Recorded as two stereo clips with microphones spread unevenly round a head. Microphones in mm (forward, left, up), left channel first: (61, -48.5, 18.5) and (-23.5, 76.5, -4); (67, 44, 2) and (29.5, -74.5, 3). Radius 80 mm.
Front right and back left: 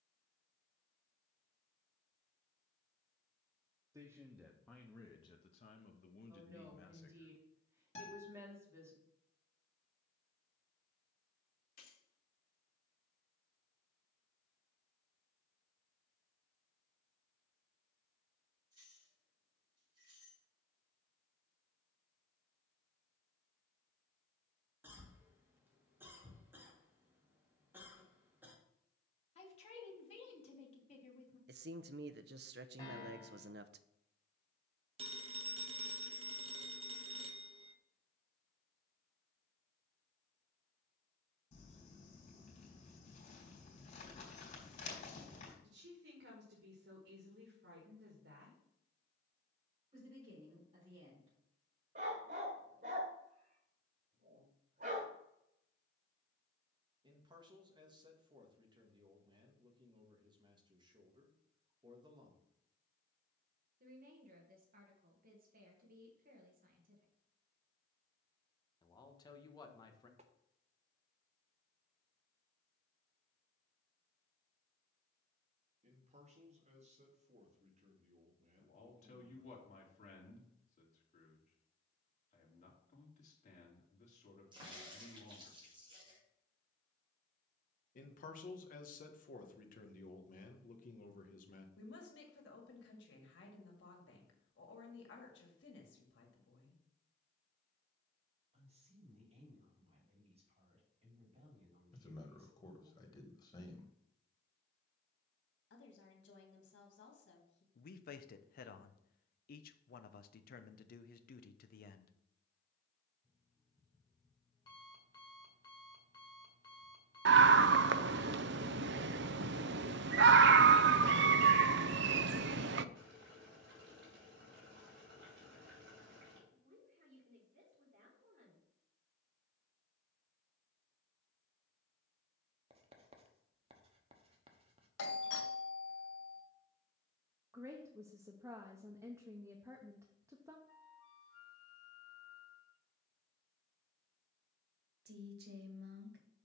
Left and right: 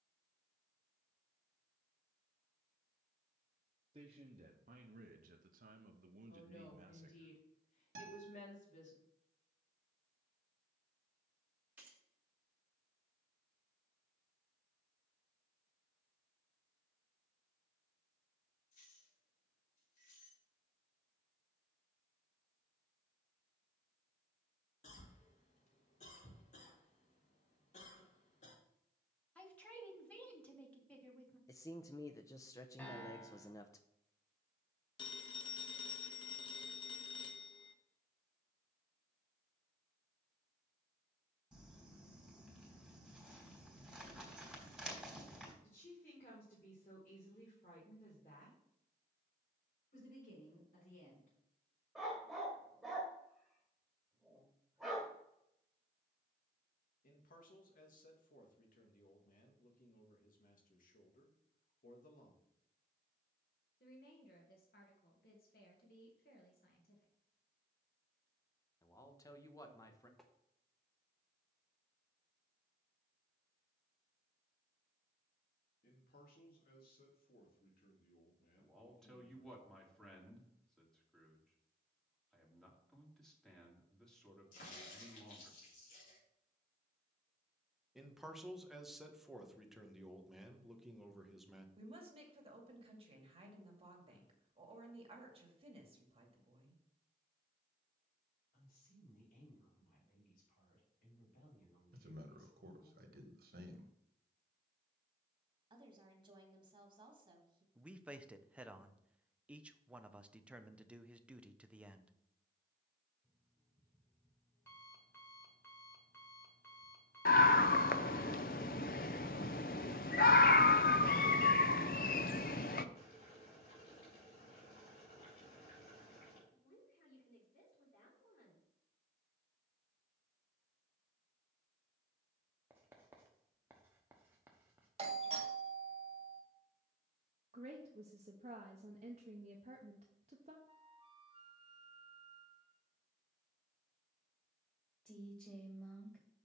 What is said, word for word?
Stationed at Pine Ridge at the time of the Wounded Oh Knee no, massacre. indeed. It was men's busi It seemed to me that just stretching my legs was enough to Did she think I was to be so easily frightened as that? Was the beginning of the end. In parcels as set forth, returned the old man, looking over his master's shoulder, or the loan. The remainder of this article bids fair to be fairly scientific. Well, I'll tell you what, my friend. In parcels as set forth, returned the old man. Well, I'll tell you what, my friend, said Scrooge. I am not going to stand this sort of thing any longer. In parcels as set forth, returned the old man, looking over his master. We must make for the open country and hide in the fog bank, or in the arch of Finis, replied the boy. Unseemly anger on my lady's part, and rebellion on the As a matter of course, I did the same. Others are enjoying themselves also. He... We faced it head on, each one of us determined to do his duty to the end. Wonder how you can exist without one. Great was his surprise on entering the apartment to find D J Monk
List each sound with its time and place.
3.9 s a man speaking: 170° right, 0.9 m; by 7.3 s 80° right, 1.5 m
6.3 s a woman speaking: 50° left, 3 m
8.0 s a guitar: 105° right, 2 m
11.8 s keys jangling: 30° right, 2.5 m
18.7 s keys jangling: 60° left, 4.5 m
24.8 s a cough: 45° left, 3 m
29.4 s a man speaking: 5° right, 3 m
31.5 s a man speaking: 140° left, 0.6 m
32.8 s a piano: 5° right, 2 m
35.0 s a phone ringing: 85° left, 0.8 m
41.5 s crumpling: 20° right, 3.5 m
45.6 s a woman speaking: 125° left, 2.5 m
49.9 s a woman speaking: 70° left, 4 m
52.0 s a dog barking: 160° left, 1.7 m
57.0 s a man speaking: 60° left, 1.9 m
63.8 s a woman speaking: 95° left, 1.8 m
68.8 s a man speaking: 10° left, 1.4 m
70.2 s tapping: 160° left, 0.8 m
75.8 s a man speaking: 75° left, 2.5 m
78.6 s a man speaking: 15° right, 3 m
84.5 s a crack: 65° left, 3.5 m
88.0 s a man speaking: 20° right, 1.5 m
91.8 s a woman speaking: 65° right, 2 m
98.5 s a woman speaking: 75° left, 5 m
101.9 s a man speaking: 125° right, 1.5 m
105.7 s a woman speaking: 55° right, 2.5 m
107.8 s a man speaking: 25° right, 0.9 m
113.2 s an alarm clock: 5° left, 2.5 m
117.2 s a scream: 110° left, 0.6 m
123.0 s boiling: 115° left, 3.5 m
126.5 s a woman speaking: 85° left, 4 m
132.7 s writing: 175° left, 0.9 m
135.0 s a doorbell: 70° right, 1.6 m
137.5 s a woman speaking: 160° right, 0.7 m
140.7 s a flute: 55° right, 1.1 m
145.1 s a woman speaking: 155° left, 1.5 m